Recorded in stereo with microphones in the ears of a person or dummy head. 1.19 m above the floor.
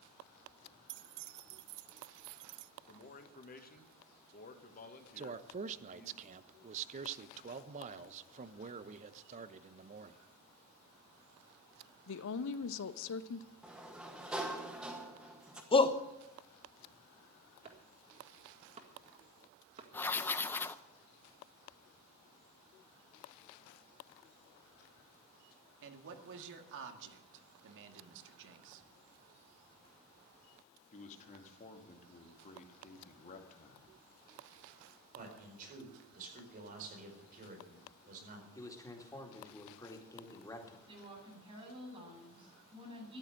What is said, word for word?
For more information or to volunteer. So our first night's camp was scarcely twelve miles from where we had started in the morning. The only result certain... Whoa! And what was your object? Demanded Mister Jenks. He was transformed into a great baby reptile. But in truth, the scrupulosity of the Puritan was not. He was transformed into a great baby reptile. They walked in parallel lines, one on each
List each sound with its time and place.
0.9 s keys jangling: 75° right (ahead or behind), 0.7 m
2.9 s a man speaking: 35° left (ahead or behind), 1.6 m
5.2 s a man speaking: 35° right (ahead or behind), 0.9 m
12.1 s a woman speaking: 65° left (ahead or behind), 0.7 m
13.6 s a sliding door: 5° right (ahead or behind), 1.5 m
15.7 s a shout: 25° left (ahead or behind), 1.0 m
17.6 s chopping: 35° right (ahead or behind), 1.8 m
19.9 s writing: 10° left (ahead or behind), 0.6 m
25.8 s a man speaking: 65° right (ahead or behind), 1.7 m
30.9 s a man speaking: 45° left (ahead or behind), 2 m
35.1 s a man speaking: 40° right (ahead or behind), 4 m
38.5 s a man speaking: 15° left (ahead or behind), 2 m
40.9 s a woman speaking: 25° right (ahead or behind), 10 m